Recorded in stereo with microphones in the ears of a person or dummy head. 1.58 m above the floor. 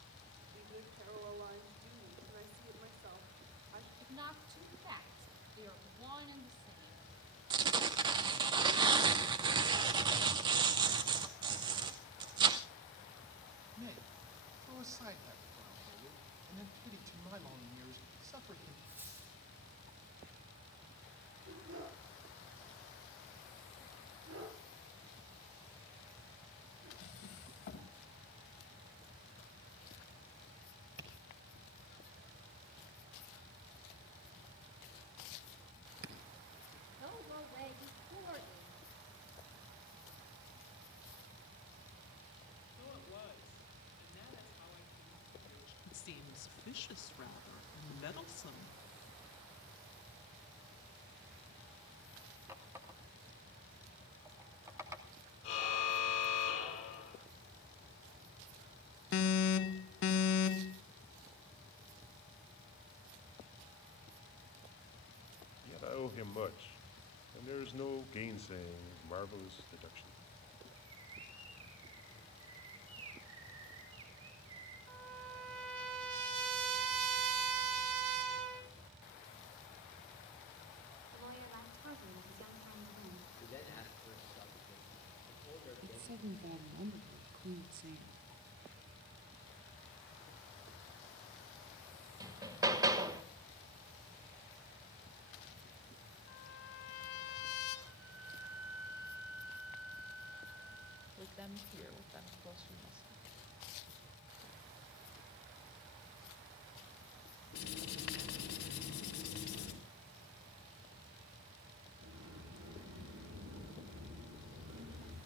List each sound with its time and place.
0.5 s a woman speaking: 60° right (ahead or behind), 3.5 m
4.0 s a woman speaking: 25° right (ahead or behind), 2.5 m
7.5 s tearing paper: 20° right (ahead or behind), 0.7 m
13.8 s a man speaking: 20° right (ahead or behind), 2.0 m
18.9 s a dropped coin: 10° right (ahead or behind), 5.5 m
21.4 s a dog barking: 80° right, 9.5 m
27.0 s a drawer: 55° left (ahead or behind), 2.5 m
31.0 s tapping: 80° right, 4 m
37.0 s a woman speaking: 60° right (ahead or behind), 3 m
42.8 s a woman speaking: 55° left (ahead or behind), 8 m
45.9 s a woman speaking: 65° left (ahead or behind), 2.5 m
52.5 s a running tap: 15° right (ahead or behind), 2.5 m
55.4 s a car horn: 35° left (ahead or behind), 8.5 m
59.1 s an alarm: 60° left (ahead or behind), 1.2 m
65.6 s a man speaking: 30° left (ahead or behind), 1.0 m
70.8 s a bird: 80° right, 7.5 m
74.9 s a trumpet: 70° right (ahead or behind), 4 m
81.1 s a woman speaking: 85° right, 3.5 m
83.4 s a man speaking: 15° left (ahead or behind), 5.5 m
85.8 s a woman speaking: 50° right (ahead or behind), 1.1 m
92.2 s hammering: 20° right (ahead or behind), 1.5 m
96.3 s a trumpet: 65° left (ahead or behind), 5 m
97.9 s a flute: 75° right (ahead or behind), 3 m
101.2 s a woman speaking: 5° right (ahead or behind), 1.1 m
107.5 s writing: 65° left (ahead or behind), 6.5 m
112.0 s a sliding door: 75° right (ahead or behind), 4 m